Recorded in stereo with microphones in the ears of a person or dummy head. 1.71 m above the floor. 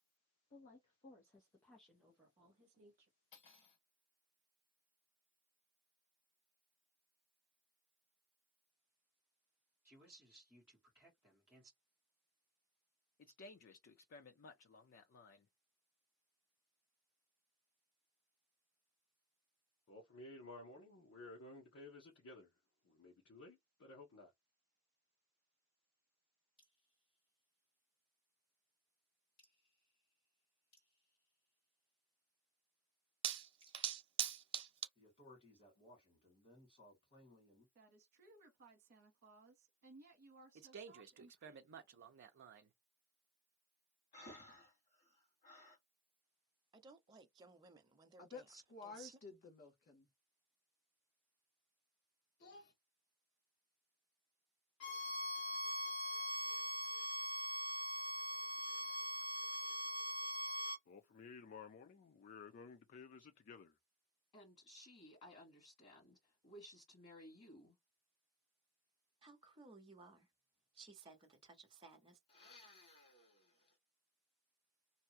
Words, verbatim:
The like force has the passion over all his nature. She wishes you to protect them against... It's dangerous to experiment much along that line. Call for me tomorrow morning. We're going to pay a visit together. We may be too late, but I hope not. The authorities at Washington then saw plainly in... That is true, replied Santa Claus, and yet you are so... It's dangerous to experiment much along that line. I don't like young women when they're... I bet Squires did the milking. Call for me tomorrow morning. We're going to pay a visit together. And she, I understand, wishes to marry you. How cruel you are, she said with a touch of sadness.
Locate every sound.
0.5 s a woman speaking: 45° left (ahead or behind), 1.2 m; by 3.1 s 45° right (ahead or behind), 0.9 m
3.3 s cutlery clinking: 55° left (ahead or behind), 1.6 m
9.8 s a man speaking: centre (ahead or behind), 1.1 m
13.2 s a man speaking: 50° left (ahead or behind), 0.7 m
19.9 s a man speaking: 85° left, 0.9 m
26.6 s dripping: 45° left (ahead or behind), 2 m
33.2 s a pop: 35° right (ahead or behind), 0.7 m
35.0 s a man speaking: 45° left (ahead or behind), 1.8 m
37.8 s a woman speaking: 45° right (ahead or behind), 1.0 m
40.5 s a man speaking: 50° right (ahead or behind), 0.6 m
44.1 s breathing: 35° left (ahead or behind), 1.4 m
46.7 s a woman speaking: 25° right (ahead or behind), 0.6 m
48.2 s a woman speaking: 50° left (ahead or behind), 1.1 m
52.4 s a child speaking: 60° left (ahead or behind), 1.1 m
54.8 s a violin: 85° left, 0.8 m
60.9 s a man speaking: 45° left (ahead or behind), 0.6 m
64.3 s a woman speaking: 45° left (ahead or behind), 2 m
69.2 s a woman speaking: 25° right (ahead or behind), 0.9 m
72.3 s a blender: 40° left (ahead or behind), 1.5 m